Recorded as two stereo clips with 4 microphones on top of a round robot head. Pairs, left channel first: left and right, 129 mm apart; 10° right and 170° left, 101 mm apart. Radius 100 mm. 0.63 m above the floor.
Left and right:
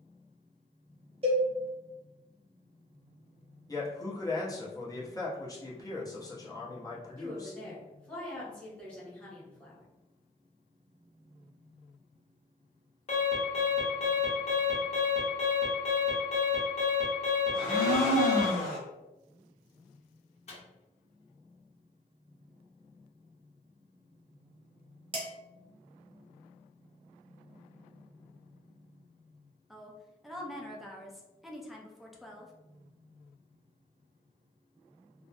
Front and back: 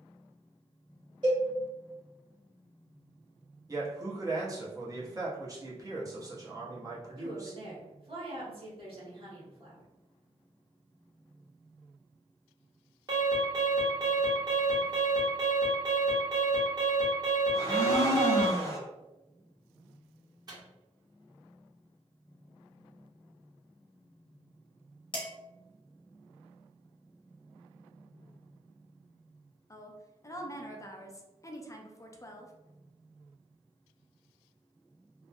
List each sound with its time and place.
1.2 s a cowbell: 125° right, 0.5 m
3.7 s a man speaking: 135° left, 1.1 m
7.2 s a woman speaking: 170° left, 2.0 m
13.1 s an alarm: 125° left, 1.3 m
17.5 s a blender: 5° left, 1.4 m
20.5 s a microwave: 120° left, 1.4 m
25.1 s dishes clattering: 45° right, 0.9 m
29.7 s a woman speaking: straight ahead, 0.6 m